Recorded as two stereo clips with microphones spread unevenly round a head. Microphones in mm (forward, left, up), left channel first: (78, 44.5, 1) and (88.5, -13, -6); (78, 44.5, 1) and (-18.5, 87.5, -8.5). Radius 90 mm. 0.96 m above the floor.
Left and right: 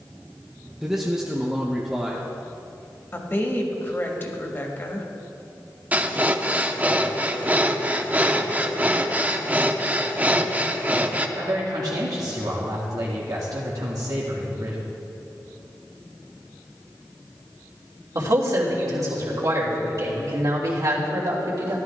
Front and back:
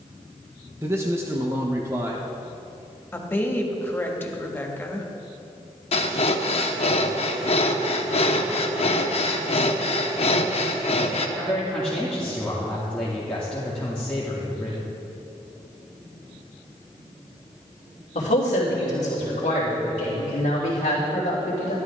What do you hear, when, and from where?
0.8 s a man speaking: 155° right, 0.7 m
3.1 s a woman speaking: 45° left, 1.9 m
5.9 s breathing: 15° right, 0.8 m
11.4 s a man speaking: 110° right, 2 m
18.1 s a man speaking: 65° right, 3 m